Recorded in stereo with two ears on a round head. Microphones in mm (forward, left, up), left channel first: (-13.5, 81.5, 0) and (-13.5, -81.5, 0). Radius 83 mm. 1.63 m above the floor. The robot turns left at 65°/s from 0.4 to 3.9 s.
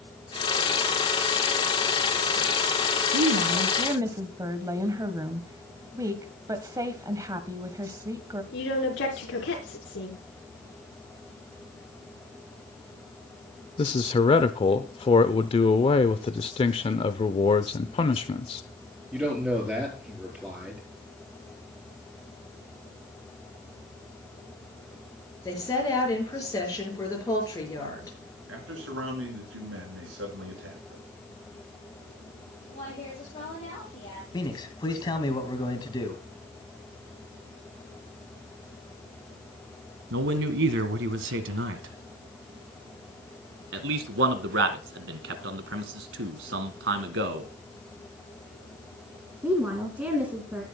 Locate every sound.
3.1 s a woman speaking: 110° right, 1.3 m; by 8.4 s 160° right, 1.3 m
8.5 s a woman speaking: 70° left (ahead or behind), 3.5 m
13.8 s a man speaking: 30° left (ahead or behind), 0.6 m
19.1 s a man speaking: 5° right (ahead or behind), 3.5 m
25.4 s a woman speaking: 20° left (ahead or behind), 5.5 m
28.5 s a man speaking: 85° right, 5.5 m
32.7 s a woman speaking: 30° left (ahead or behind), 8.5 m
34.3 s a man speaking: 25° left (ahead or behind), 2 m
40.1 s a man speaking: 75° right (ahead or behind), 1.7 m
43.7 s a man speaking: 65° right (ahead or behind), 1.9 m
49.4 s a woman speaking: 10° right (ahead or behind), 2.5 m